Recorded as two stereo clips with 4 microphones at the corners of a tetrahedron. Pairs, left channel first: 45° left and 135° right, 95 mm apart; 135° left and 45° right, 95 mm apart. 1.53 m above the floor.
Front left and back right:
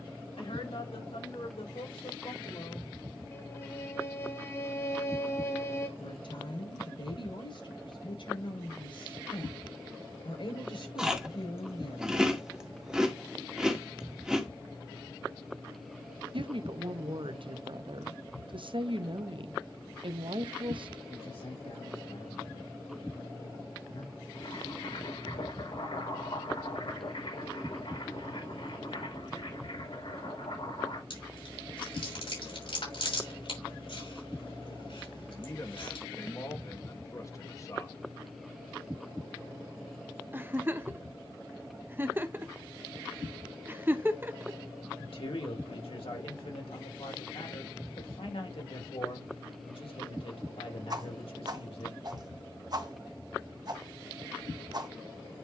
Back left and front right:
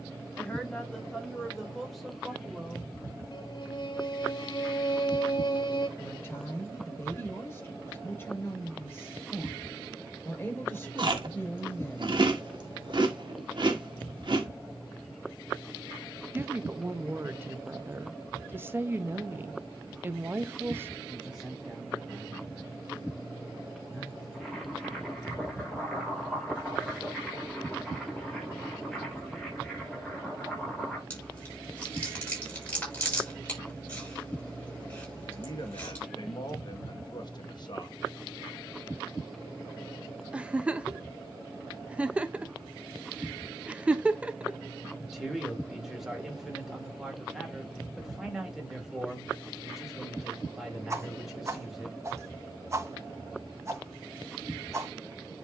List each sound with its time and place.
0.4 s a woman speaking: 60° left, 2.5 m; by 2.9 s 40° left, 6 m
3.3 s a violin: 105° left, 1.4 m
6.0 s a woman speaking: 70° left, 6 m
11.0 s chewing: 55° right, 1.6 m
16.3 s a woman speaking: 110° right, 0.9 m
21.1 s a man speaking: 35° left, 3.5 m
24.3 s boiling: 50° left, 5 m
31.1 s chewing: 60° left, 6 m
35.1 s a man speaking: 100° left, 1.8 m
40.3 s a giggle: 105° right, 0.7 m
45.0 s a man speaking: 40° left, 3 m
50.9 s a whoosh: 100° right, 1.2 m